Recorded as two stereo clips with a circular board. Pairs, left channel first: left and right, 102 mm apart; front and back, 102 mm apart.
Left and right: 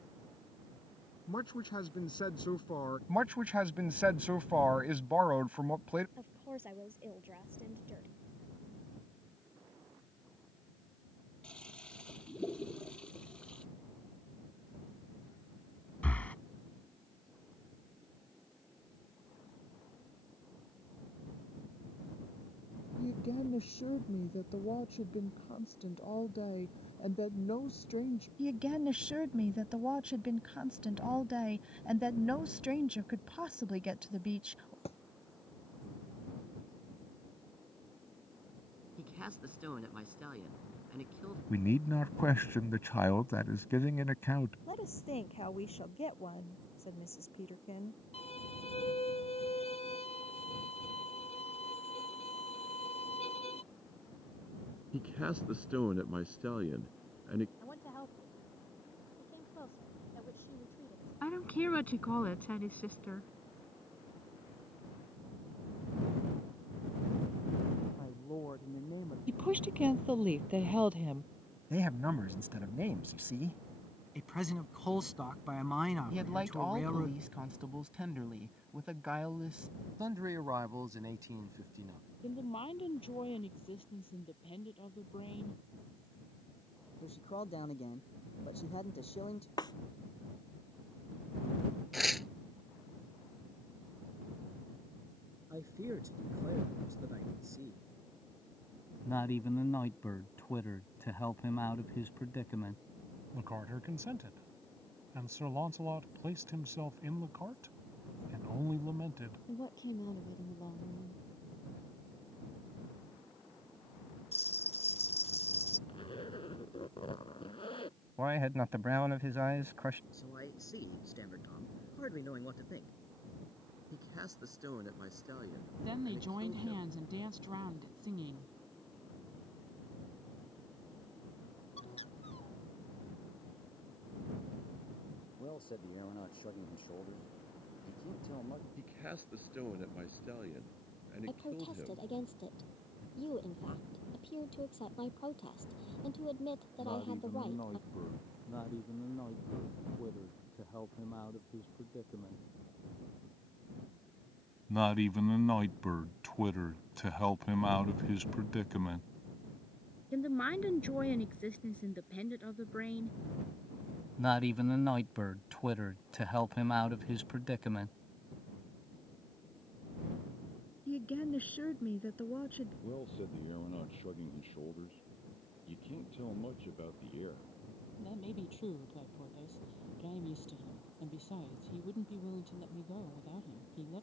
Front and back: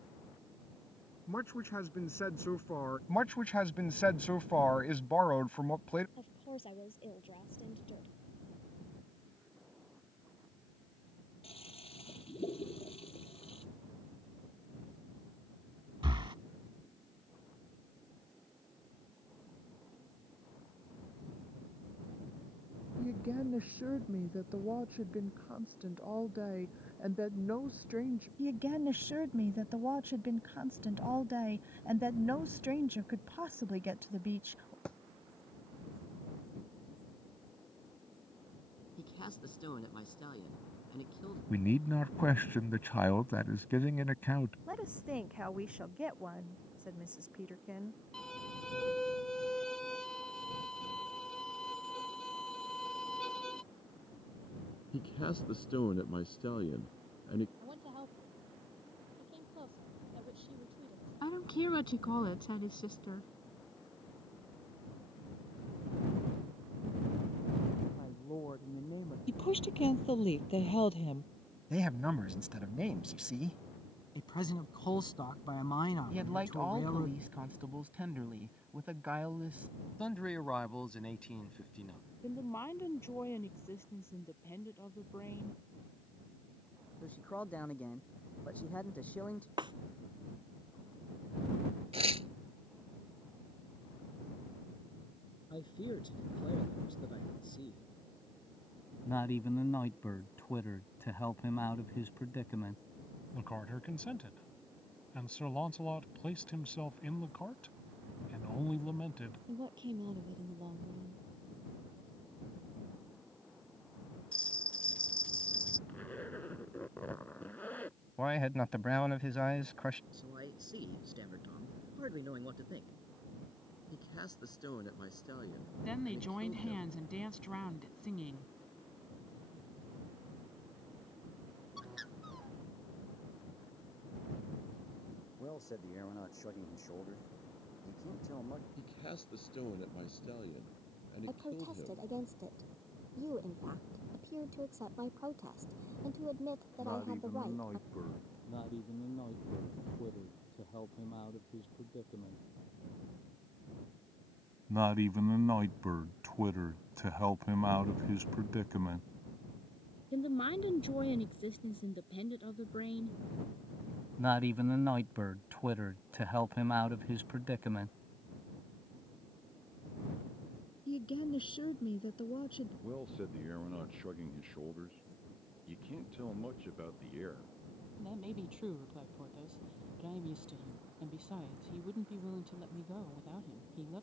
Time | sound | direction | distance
1.3 | a man speaking | 60° left | ?
3.1 | a man speaking | 45° right | ?
6.2 | a woman speaking | 20° right | ?
11.4 | a toilet flushing | 10° left | ?
16.0 | breathing | 165° left | ?
23.0 | a woman speaking | 105° left | ?
28.4 | a woman speaking | 155° right | ?
34.9 | a thud | 80° left | ?
39.0 | a man speaking | 15° right | ?
41.5 | a man speaking | 50° left | ?
44.7 | a woman speaking | 100° left | ?
48.1 | a violin | 85° left | ?
54.9 | a man speaking | 15° right | ?
57.6 | a woman speaking | 160° left | ?
61.2 | a woman speaking | 20° left | ?
68.0 | a woman speaking | 40° left | ?
69.3 | a woman speaking | 15° right | ?
71.7 | a man speaking | 110° right | ?
74.2 | a man speaking | 5° right | ?
76.1 | a man speaking | 145° right | ?
80.0 | a man speaking | 70° right | ?
82.2 | a woman speaking | 65° left | ?
87.0 | a man speaking | 75° left | ?
89.6 | a snare drum | 140° left | ?
91.9 | tearing paper | straight behind | ?
95.5 | a man speaking | 35° right | ?
99.0 | a man speaking | 45° left | ?
103.3 | a man speaking | 65° right | ?
109.5 | a woman speaking | 140° left | ?
114.3 | a bell | 80° left | ?
115.9 | a zipper | 70° left | ?
118.2 | a man speaking | 70° right | ?
120.1 | a man speaking | 140° left | ?
123.9 | a man speaking | 40° right | ?
125.8 | a woman speaking | 80° right | ?
131.8 | a bird | 90° left | ?
135.4 | a man speaking | 55° left | ?
138.8 | a man speaking | 15° right | ?
141.3 | a woman speaking | 120° left | ?
146.8 | a man speaking | 65° left | ?
148.5 | a man speaking | 20° left | ?
154.7 | a man speaking | straight behind | ?
160.1 | a woman speaking | 15° left | ?
164.2 | a man speaking | 165° right | ?
170.9 | a woman speaking | 20° left | ?
172.8 | a man speaking | 95° left | ?
178.0 | a woman speaking | 100° left | ?